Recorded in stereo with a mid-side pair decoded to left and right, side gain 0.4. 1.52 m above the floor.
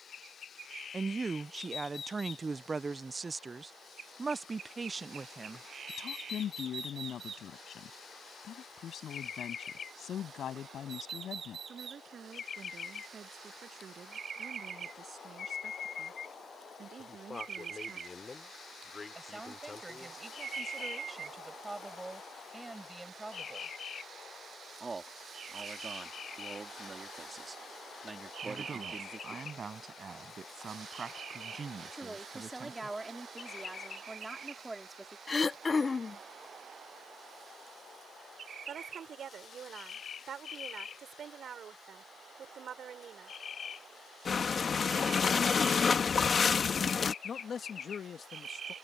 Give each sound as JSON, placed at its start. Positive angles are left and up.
{"t": 0.9, "sound": "a woman speaking", "azimuth_deg": -30}
{"t": 5.9, "sound": "a woman speaking", "azimuth_deg": 65}
{"t": 11.7, "sound": "a woman speaking", "azimuth_deg": -50}
{"t": 17.0, "sound": "a man speaking", "azimuth_deg": 30}
{"t": 19.1, "sound": "a woman speaking", "azimuth_deg": -20}
{"t": 24.8, "sound": "a man speaking", "azimuth_deg": -30}
{"t": 28.4, "sound": "a man speaking", "azimuth_deg": -45}
{"t": 31.9, "sound": "a woman speaking", "azimuth_deg": -20}
{"t": 35.3, "sound": "throat clearing", "azimuth_deg": 30}
{"t": 38.7, "sound": "a woman speaking", "azimuth_deg": -60}
{"t": 44.2, "sound": "breathing", "azimuth_deg": 45}
{"t": 47.2, "sound": "a man speaking", "azimuth_deg": 50}